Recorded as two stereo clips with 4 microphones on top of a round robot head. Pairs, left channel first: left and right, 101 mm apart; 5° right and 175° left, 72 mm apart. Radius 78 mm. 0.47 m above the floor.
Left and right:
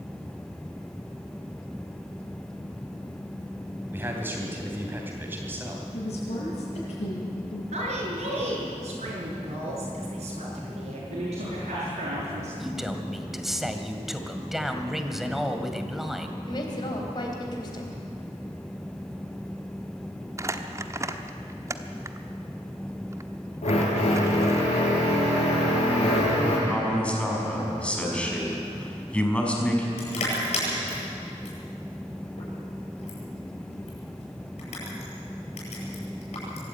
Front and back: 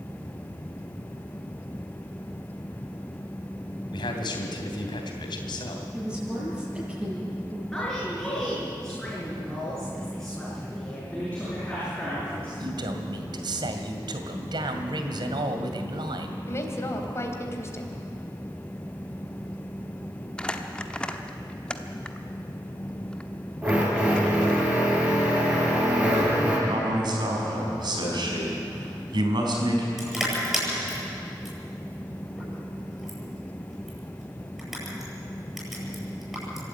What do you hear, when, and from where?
3.9 s a man speaking: 20° right, 3 m
5.9 s a woman speaking: 100° left, 9.5 m
7.7 s a woman speaking: 90° right, 7.5 m
11.1 s a woman speaking: 90° right, 8 m
12.6 s a man speaking: 175° right, 2.5 m
16.5 s a woman speaking: 40° left, 3.5 m
20.4 s crumpling: 70° right, 1.1 m
23.6 s a drill: 105° left, 8.5 m
26.7 s a man speaking: 170° left, 5 m
30.0 s crushing: 85° left, 9 m